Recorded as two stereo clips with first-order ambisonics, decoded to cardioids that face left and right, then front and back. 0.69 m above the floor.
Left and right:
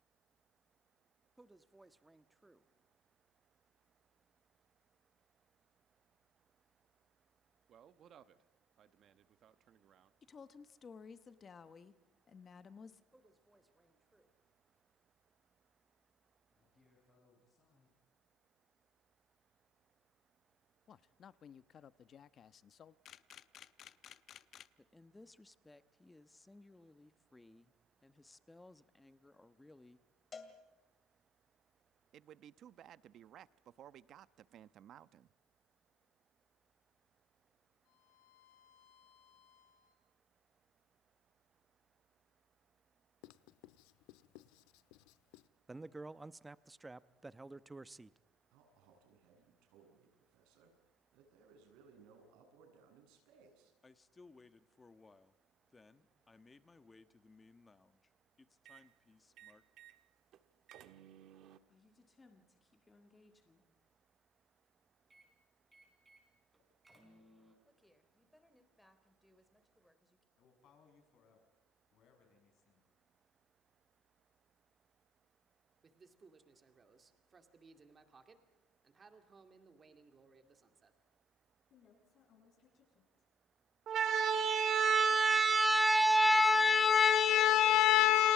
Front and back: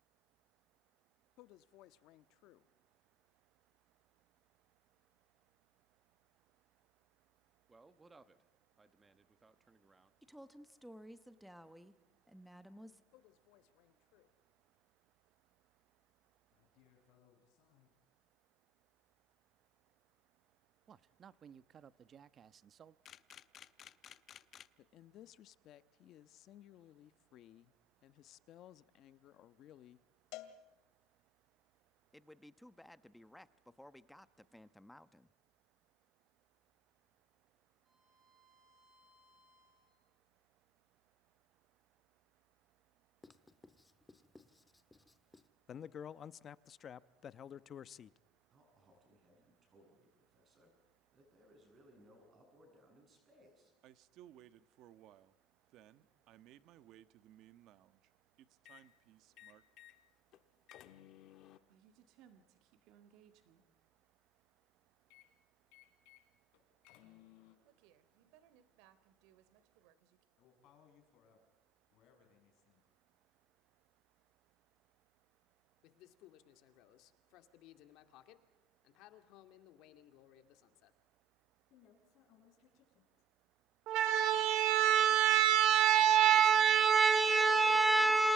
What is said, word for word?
Hilda's voice rang true. Well, what of it? I demanded without turning around. She told him stories of Dowie, and Madame was... Hilda's voice rang true. My dear fellow beside. What? Not when you cut up the jackass and sold... But in this respect, he is singularly free, and his spells of anger are really... It would be too bad to be wrecked before we got to Phantom Mountain. Then the girl unsnapped the strap that held her to her seat. How often have you told me, Professor, that there is really no up or down in space? I still waited for a while. Then I made my way to the main lounge. Its timepiece marked... Are you determined to keep your engagement? Look here, you better nip back and do as much of the work as you can. I will follow you forever, wherever they may send you. With this foolishness I rose, thrust the beads into my pocket, and paddled home in the waning glory of the sunset. The notes are almost articulate.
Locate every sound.
1.4 s a woman speaking: 5° right, 0.9 m
7.7 s a man speaking: 110° right, 1.0 m
10.2 s a woman speaking: 95° left, 1.0 m
13.1 s a woman speaking: 5° right, 2.5 m
16.5 s a man speaking: 15° left, 5 m
20.9 s a man speaking: 135° left, 0.6 m
23.1 s a camera shutter: 45° left, 0.6 m
24.8 s a woman speaking: 10° left, 0.8 m
30.3 s a cowbell: 20° left, 2 m
32.1 s a man speaking: 85° right, 0.6 m
37.9 s a violin: 105° left, 3 m
43.2 s writing: 80° left, 1.0 m
45.7 s a man speaking: 15° right, 0.5 m
48.5 s a man speaking: 115° right, 8 m
53.8 s a man speaking: 165° left, 1.0 m
58.6 s a microwave: 45° right, 1.3 m
61.7 s a woman speaking: 165° left, 1.9 m
65.1 s a microwave: 10° right, 4.5 m
67.7 s a woman speaking: straight behind, 2.5 m
70.4 s a man speaking: 40° left, 5.5 m
75.8 s a man speaking: 20° right, 2.5 m
81.7 s a woman speaking: 40° left, 8 m
83.9 s a siren: 145° right, 2.5 m; by 88.4 s 90° left, 1.7 m